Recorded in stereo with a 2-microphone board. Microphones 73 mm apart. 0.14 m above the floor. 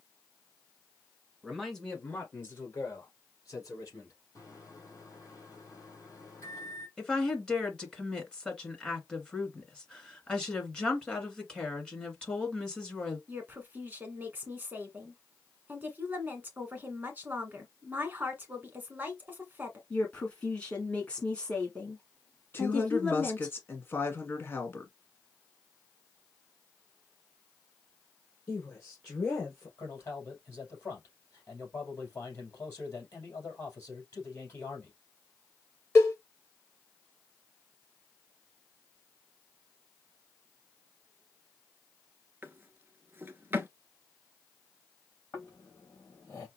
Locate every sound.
1.4 s a man speaking: 5° right (ahead or behind), 1.3 m; by 4.2 s 45° left (ahead or behind), 4.5 m
4.3 s a microwave: 45° left (ahead or behind), 3.5 m
7.0 s a woman speaking: 15° left (ahead or behind), 1.9 m
13.3 s a woman speaking: 25° right (ahead or behind), 1.2 m
19.9 s a woman speaking: 20° left (ahead or behind), 1.1 m
22.5 s a woman speaking: 30° left (ahead or behind), 1.5 m
28.5 s a woman speaking: 35° left (ahead or behind), 3 m
29.8 s a man speaking: 35° left (ahead or behind), 4.5 m
36.0 s a cowbell: 35° left (ahead or behind), 2.5 m
42.4 s a drawer: 30° right (ahead or behind), 0.6 m
45.3 s snoring: 40° left (ahead or behind), 4 m